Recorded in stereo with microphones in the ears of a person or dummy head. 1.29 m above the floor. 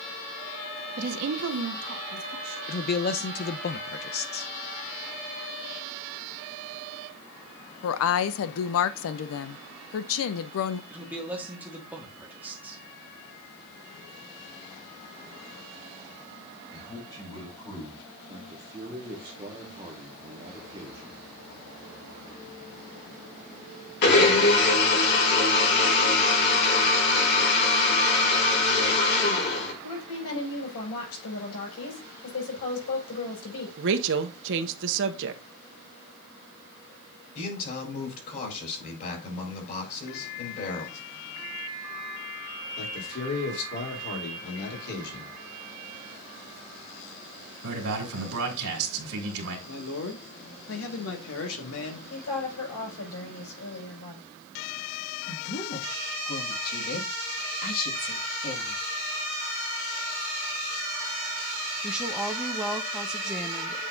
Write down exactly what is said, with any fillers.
But his incoherent talk was hushed. It will be a lesson to the Bonapartists. Her eyes had blue marks under them. Her chin had grown... It will be a lesson to the Bonapartists. I hope you will approve that the fury of Squire Harding on that occasion. Three men in uniform watched the little darkies, as they supposed both the girls to be. Rachel changed the subject. He and Tom moved cautiously back among the boxes and barrels. Like the fury of Squire Harding on that occasion. Heard about it from the broadcasts and figured you might... My lord, I have in my parish a man... He thought of her often during his earlier month. Good. Well, Judith, I should say him. We shall all be well cross-examined,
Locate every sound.
1.0 s a woman speaking: 40° right (ahead or behind), 0.8 m; by 2.6 s 45° right (ahead or behind), 2 m
2.7 s a man speaking: 45° left (ahead or behind), 0.7 m
7.8 s a woman speaking: 75° left (ahead or behind), 0.6 m
10.9 s a man speaking: 5° right (ahead or behind), 1.5 m
16.7 s a man speaking: 20° left (ahead or behind), 3.5 m
18.3 s a man speaking: 20° right (ahead or behind), 1.5 m
24.0 s a blender: 60° left (ahead or behind), 5 m
29.8 s a woman speaking: 80° left, 5.5 m
33.8 s a woman speaking: 70° right (ahead or behind), 1.1 m
37.4 s a man speaking: 50° left (ahead or behind), 4 m
42.8 s a man speaking: 60° left (ahead or behind), 3 m
47.6 s a man speaking: 80° right, 2.5 m
49.7 s a man speaking: 75° left (ahead or behind), 2.0 m
52.1 s a woman speaking: 85° left, 6 m
55.3 s a woman speaking: 50° left (ahead or behind), 2 m
61.8 s a woman speaking: 5° right (ahead or behind), 0.7 m